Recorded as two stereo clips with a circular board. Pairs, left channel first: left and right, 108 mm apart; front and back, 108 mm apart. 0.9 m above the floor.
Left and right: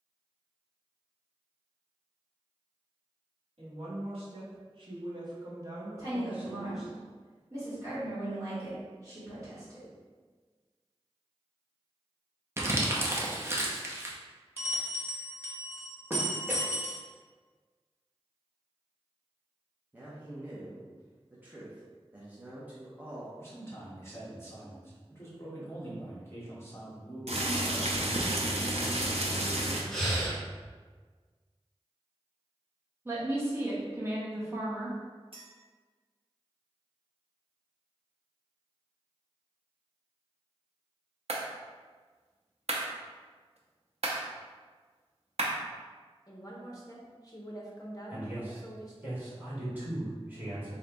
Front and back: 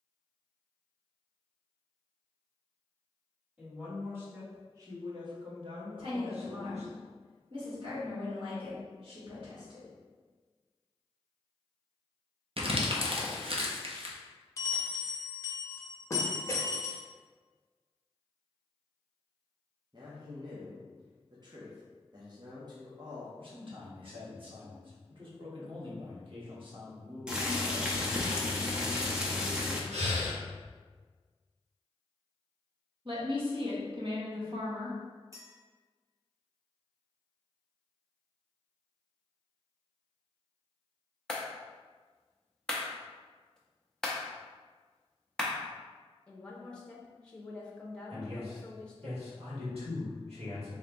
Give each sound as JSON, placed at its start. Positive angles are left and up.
{"t": 3.6, "sound": "a woman speaking", "azimuth_deg": -105, "distance_m": 1.6}
{"t": 6.0, "sound": "a woman speaking", "azimuth_deg": -150, "distance_m": 1.8}
{"t": 12.6, "sound": "crumpling", "azimuth_deg": -155, "distance_m": 0.7}
{"t": 14.6, "sound": "a bell", "azimuth_deg": -40, "distance_m": 0.7}
{"t": 19.9, "sound": "a man speaking", "azimuth_deg": -155, "distance_m": 0.8}
{"t": 23.4, "sound": "a man speaking", "azimuth_deg": 155, "distance_m": 1.4}
{"t": 27.3, "sound": "boiling", "azimuth_deg": -100, "distance_m": 0.7}
{"t": 29.9, "sound": "breathing", "azimuth_deg": 175, "distance_m": 0.9}
{"t": 33.0, "sound": "a woman speaking", "azimuth_deg": -150, "distance_m": 1.1}
{"t": 35.3, "sound": "a clink", "azimuth_deg": -120, "distance_m": 1.2}
{"t": 41.3, "sound": "a clap", "azimuth_deg": -85, "distance_m": 0.7}
{"t": 46.3, "sound": "a woman speaking", "azimuth_deg": 70, "distance_m": 0.5}
{"t": 48.1, "sound": "a man speaking", "azimuth_deg": -160, "distance_m": 1.9}